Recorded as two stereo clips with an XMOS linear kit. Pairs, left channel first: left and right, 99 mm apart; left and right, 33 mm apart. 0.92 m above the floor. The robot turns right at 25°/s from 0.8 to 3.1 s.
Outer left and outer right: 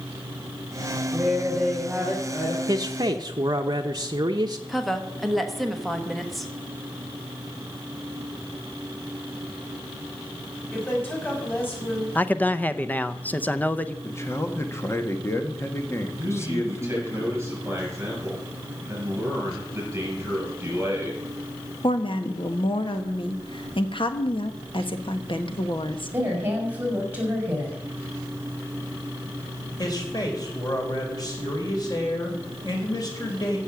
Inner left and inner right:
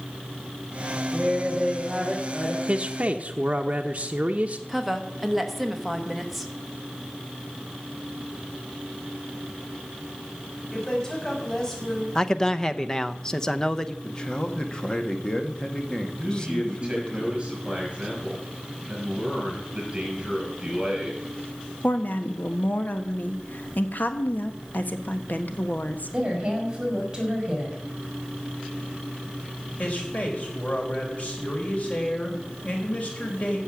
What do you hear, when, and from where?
1.1 s a woman speaking: 20° right, 3 m; by 2.6 s 15° left, 3 m
2.7 s a man speaking: 35° right (ahead or behind), 0.8 m; by 4.6 s 40° right (ahead or behind), 0.8 m
4.7 s a woman speaking: centre (ahead or behind), 1.5 m
10.7 s a woman speaking: 20° left (ahead or behind), 5 m
12.2 s a man speaking: 15° left (ahead or behind), 0.6 m
14.0 s a man speaking: 25° left (ahead or behind), 1.5 m
16.2 s a man speaking: 25° right (ahead or behind), 6.5 m
21.8 s a woman speaking: 60° left (ahead or behind), 1.3 m
26.1 s a woman speaking: 20° right (ahead or behind), 5.5 m
29.8 s a man speaking: 40° left (ahead or behind), 4 m